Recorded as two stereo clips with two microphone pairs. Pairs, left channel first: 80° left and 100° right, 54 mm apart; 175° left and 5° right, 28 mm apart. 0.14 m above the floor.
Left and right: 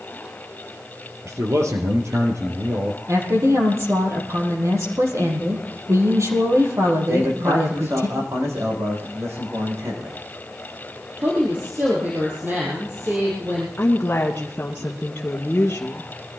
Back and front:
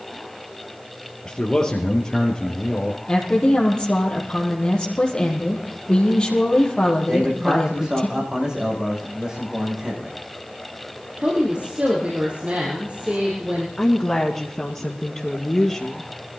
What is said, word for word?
After Lessingham turned to kneel. After the onslaught upon the nest was ended, we usually followed David it by a himself up on his elbows and listened more intently. Toby was still a vigorous man, save when... I'm glad you found something to amuse you.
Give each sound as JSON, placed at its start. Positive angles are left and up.
{"t": 1.2, "sound": "a man speaking", "azimuth_deg": -120, "distance_m": 2.5}
{"t": 3.1, "sound": "a woman speaking", "azimuth_deg": -125, "distance_m": 4.5}
{"t": 7.1, "sound": "a man speaking", "azimuth_deg": -65, "distance_m": 7.0}
{"t": 11.2, "sound": "a woman speaking", "azimuth_deg": -50, "distance_m": 4.5}
{"t": 13.8, "sound": "a woman speaking", "azimuth_deg": 120, "distance_m": 1.9}